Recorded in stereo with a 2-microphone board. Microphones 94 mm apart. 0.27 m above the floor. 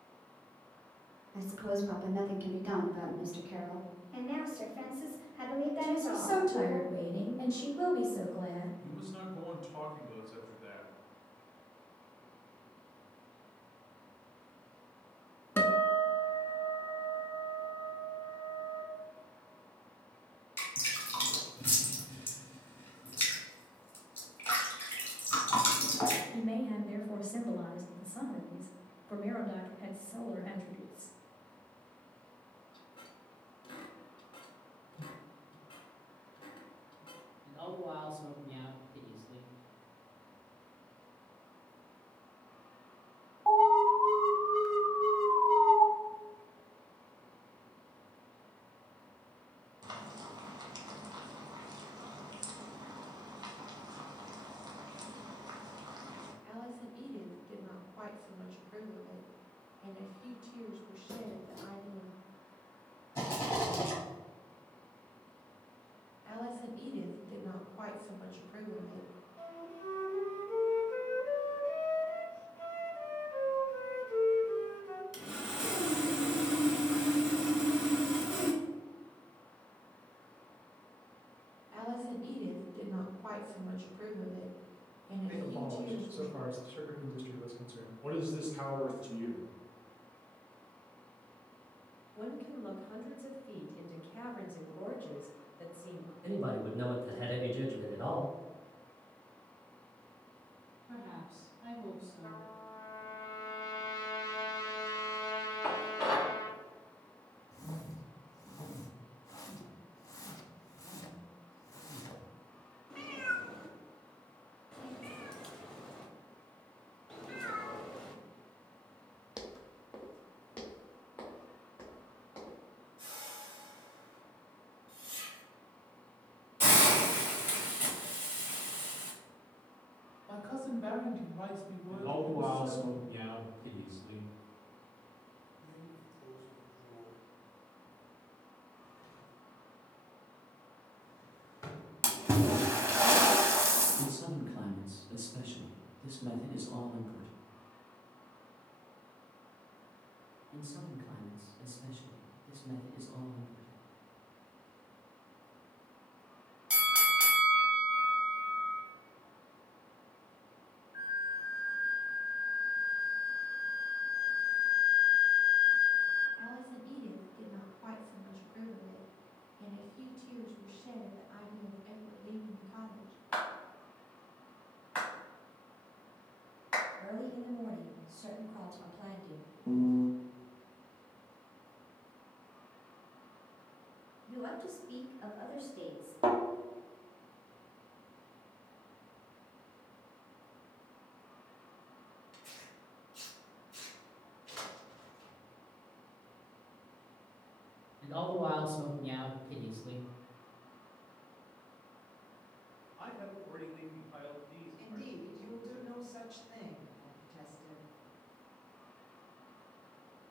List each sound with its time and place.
1.3 s a woman speaking: 35° right (ahead or behind), 1.1 m; by 3.9 s 10° right (ahead or behind), 1.6 m
4.1 s a woman speaking: 10° right (ahead or behind), 1.5 m
5.8 s a woman speaking: 30° left (ahead or behind), 1.2 m
8.8 s a man speaking: 5° left (ahead or behind), 1.2 m
15.6 s a guitar: 25° left (ahead or behind), 0.5 m
20.6 s dripping: 25° left (ahead or behind), 1.2 m
26.3 s a woman speaking: 15° left (ahead or behind), 0.9 m
32.7 s a squeak: 75° left (ahead or behind), 0.5 m
37.5 s a man speaking: 15° right (ahead or behind), 1.2 m
43.5 s an alarm: centre (ahead or behind), 0.8 m
49.8 s frying: 50° right (ahead or behind), 0.7 m
56.4 s a woman speaking: 10° right (ahead or behind), 1.0 m
61.1 s a squeak: 35° right (ahead or behind), 1.5 m
63.1 s a rattle: 25° left (ahead or behind), 1.6 m
66.2 s a woman speaking: 25° left (ahead or behind), 1.2 m
69.4 s a flute: 25° left (ahead or behind), 0.7 m
75.1 s sawing: 5° right (ahead or behind), 1.4 m
81.7 s a woman speaking: 30° right (ahead or behind), 1.3 m
85.3 s a man speaking: 25° right (ahead or behind), 1.1 m
88.0 s a man speaking: 10° right (ahead or behind), 1.5 m
92.2 s a woman speaking: 20° left (ahead or behind), 1.0 m
96.2 s a man speaking: 30° right (ahead or behind), 1.7 m
100.9 s a woman speaking: 30° right (ahead or behind), 1.5 m
102.2 s a trumpet: 40° left (ahead or behind), 0.8 m
105.6 s dishes clattering: 5° right (ahead or behind), 1.9 m
107.5 s a whoosh: 40° left (ahead or behind), 0.5 m
112.9 s a cat meowing: 10° left (ahead or behind), 0.7 m
119.4 s footsteps: 10° right (ahead or behind), 0.7 m; by 122.6 s 25° left (ahead or behind), 2.5 m
123.0 s a whoosh: 75° right (ahead or behind), 1.9 m
126.6 s a hiss: 25° right (ahead or behind), 1.6 m
130.3 s a woman speaking: 15° left (ahead or behind), 1.7 m
131.9 s a man speaking: 35° right (ahead or behind), 1.4 m
135.6 s a drawer: 35° left (ahead or behind), 0.8 m
142.0 s a splash: 30° right (ahead or behind), 0.7 m
144.0 s a man speaking: 25° right (ahead or behind), 1.3 m
150.5 s a man speaking: 25° right (ahead or behind), 0.9 m
156.7 s a bell: 15° right (ahead or behind), 0.7 m
160.9 s a flute: 60° right (ahead or behind), 1.8 m
166.4 s a woman speaking: 10° left (ahead or behind), 1.8 m
173.3 s a clap: 15° left (ahead or behind), 1.7 m
177.0 s a woman speaking: 35° right (ahead or behind), 1.5 m
179.7 s a piano: 10° right (ahead or behind), 0.6 m
184.3 s a woman speaking: 25° right (ahead or behind), 1.5 m
186.2 s a thud: 70° right (ahead or behind), 1.3 m
192.3 s tearing paper: centre (ahead or behind), 1.9 m
198.0 s a man speaking: 20° right (ahead or behind), 0.9 m
203.0 s a man speaking: 5° left (ahead or behind), 1.3 m
204.8 s a woman speaking: centre (ahead or behind), 1.6 m